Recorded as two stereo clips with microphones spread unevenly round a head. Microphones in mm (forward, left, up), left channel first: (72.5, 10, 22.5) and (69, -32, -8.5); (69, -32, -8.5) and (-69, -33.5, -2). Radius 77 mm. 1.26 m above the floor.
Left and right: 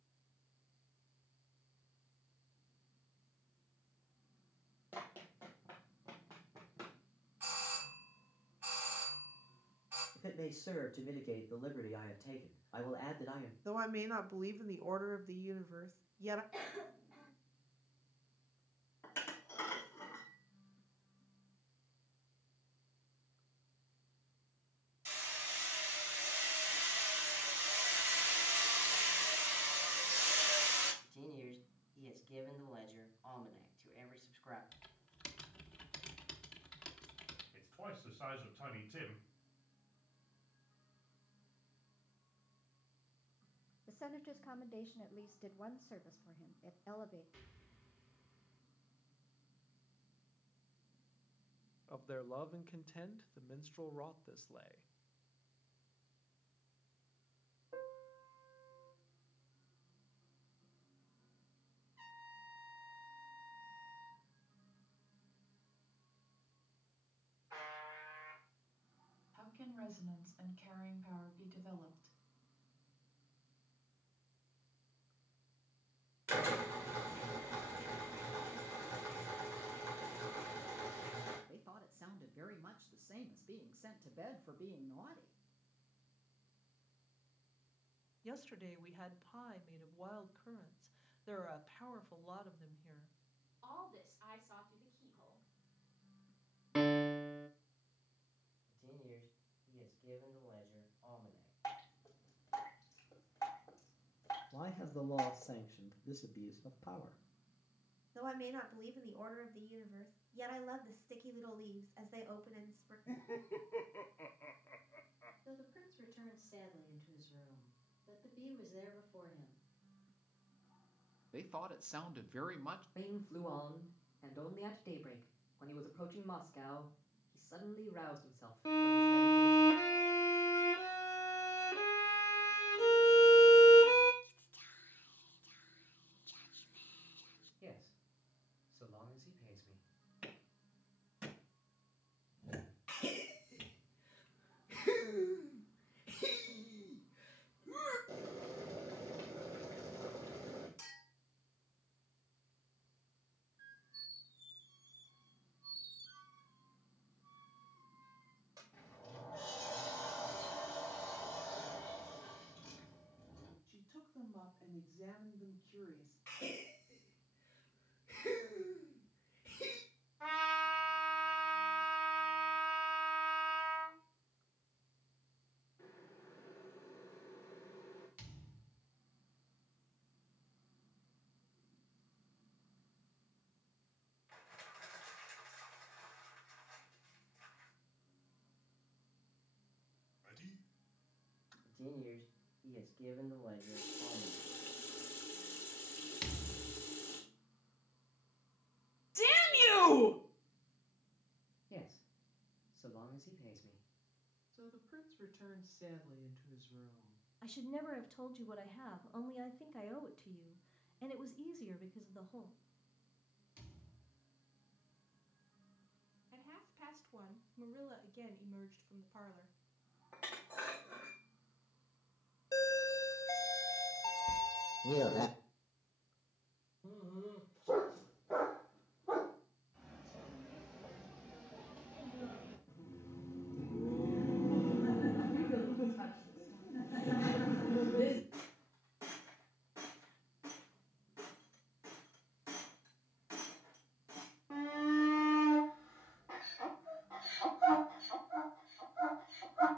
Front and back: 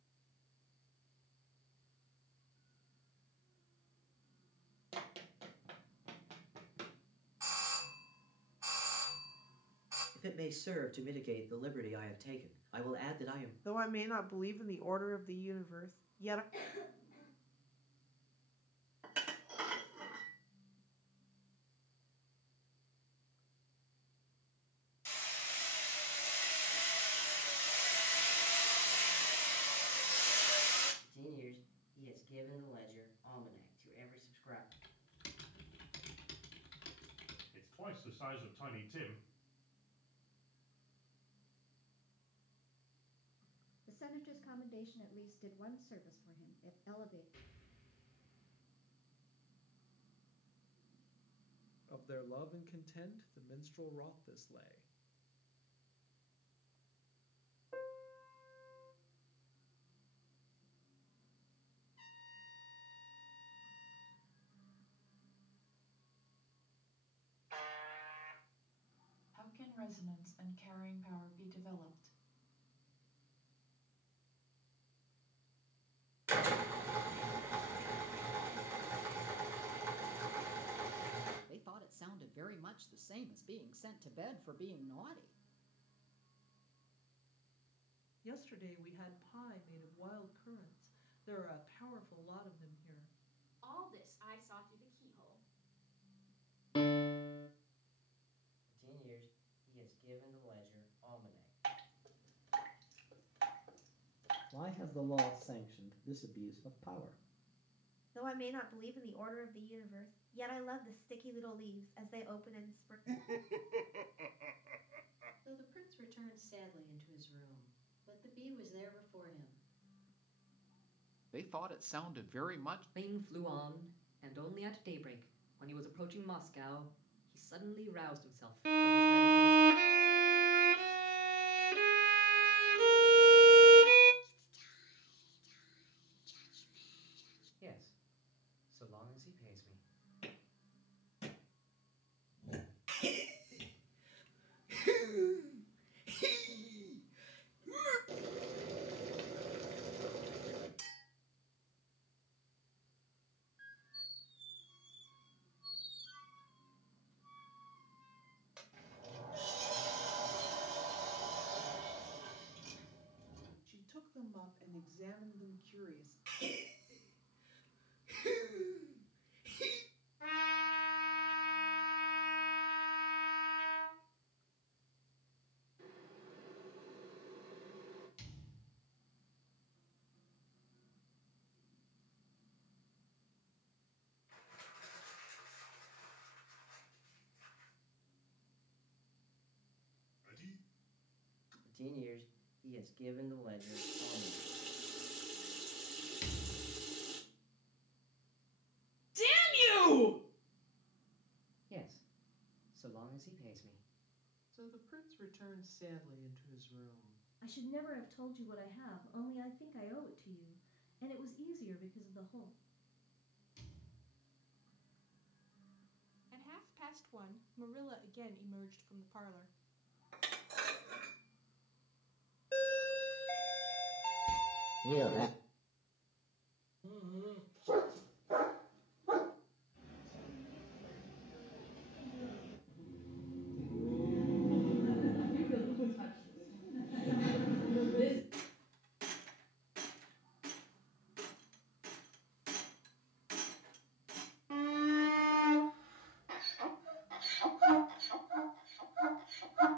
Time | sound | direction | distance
4.9 | running footsteps | 170° left | 1.6 m
7.4 | a doorbell | 110° right | 3.5 m
10.2 | a man speaking | 145° left | 1.3 m
13.7 | a woman speaking | 75° right | 0.8 m
16.5 | a cough | 25° right | 2 m
19.0 | dishes clattering | 105° left | 1.5 m
25.1 | hammering | 70° right | 4.5 m
31.0 | a man speaking | 10° right | 4.5 m
34.7 | typing on a keyboard | 5° left | 1.5 m
37.5 | a man speaking | 55° right | 4 m
43.9 | a woman speaking | 15° left | 0.6 m
47.3 | an explosion | 25° right | 3 m
51.9 | a man speaking | 10° left | 0.7 m
57.7 | a piano | 85° right | 0.9 m
62.0 | a trumpet | 50° right | 4 m
67.5 | a buzzer | 150° right | 3.5 m
69.3 | a woman speaking | 70° right | 3.5 m
76.3 | a drill | 105° right | 2.5 m
81.5 | a woman speaking | 125° right | 0.7 m
88.2 | a woman speaking | 5° right | 1.2 m
93.6 | a woman speaking | 110° right | 3.5 m
96.8 | a piano | 45° right | 0.9 m
98.7 | a man speaking | 130° right | 3.5 m
101.6 | dripping | 155° left | 2.5 m
104.5 | a man speaking | 75° left | 0.8 m
108.2 | a woman speaking | 75° right | 1.6 m
113.1 | laughter | 170° left | 0.7 m
115.5 | a woman speaking | 135° right | 3.5 m
121.3 | a woman speaking | 95° right | 0.7 m
123.0 | a man speaking | 155° left | 1.4 m
128.7 | a violin | 150° left | 0.6 m
134.2 | whispering | 35° left | 0.5 m
137.6 | a man speaking | 105° right | 2 m
140.2 | a clap | 45° right | 5.5 m
142.9 | a gasp | 140° left | 0.9 m
148.1 | boiling | 155° right | 1.4 m
150.8 | a clink | 135° right | 3.5 m
153.6 | a squeak | 100° right | 1.5 m
158.7 | a sliding door | 140° left | 1.1 m
163.7 | a woman speaking | 155° right | 2.5 m
166.3 | a gasp | 140° left | 2.5 m
170.2 | a trumpet | 20° right | 5 m
175.8 | boiling | 150° left | 2 m
178.2 | a thud | 40° right | 3.5 m
184.3 | crushing | 25° right | 5 m
190.2 | a man speaking | 10° right | 4 m
191.7 | a man speaking | 155° right | 1.4 m
193.6 | a running tap | 95° left | 1.2 m
196.2 | a thud | 35° left | 1.1 m
199.2 | a shout | 40° left | 0.7 m
201.7 | a man speaking | 110° left | 1.0 m
204.5 | a woman speaking | 110° right | 2.5 m
207.4 | a woman speaking | straight ahead | 1.1 m
213.6 | a thud | 30° right | 4.5 m
216.3 | a woman speaking | 115° right | 1.1 m
220.1 | dishes clattering | 175° left | 1.3 m
222.5 | a doorbell | 75° left | 0.5 m
224.3 | a door slam | 140° right | 0.8 m
226.8 | a dog barking | 145° left | 1.2 m
229.7 | footsteps | 10° right | 4.5 m
232.7 | laughter | 45° left | 0.8 m
238.3 | a rattle | 160° right | 1.1 m
244.5 | a shout | 165° right | 2.5 m